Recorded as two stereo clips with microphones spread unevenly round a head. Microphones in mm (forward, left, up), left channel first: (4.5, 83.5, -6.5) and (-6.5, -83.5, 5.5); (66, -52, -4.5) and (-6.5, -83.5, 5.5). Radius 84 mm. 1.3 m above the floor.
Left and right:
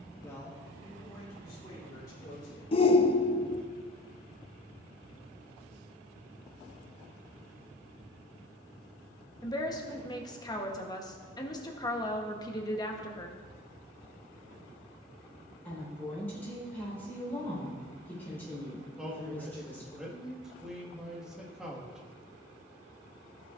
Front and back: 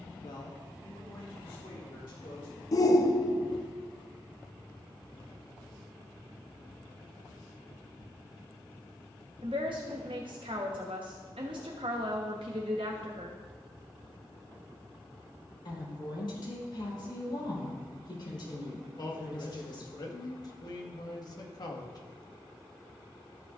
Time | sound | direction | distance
0.2 | a man speaking | 15° left | 0.9 m
2.7 | a shout | 45° left | 0.5 m
9.4 | a woman speaking | 150° left | 1.0 m
15.7 | a woman speaking | 5° left | 4 m
19.0 | a man speaking | 10° right | 1.6 m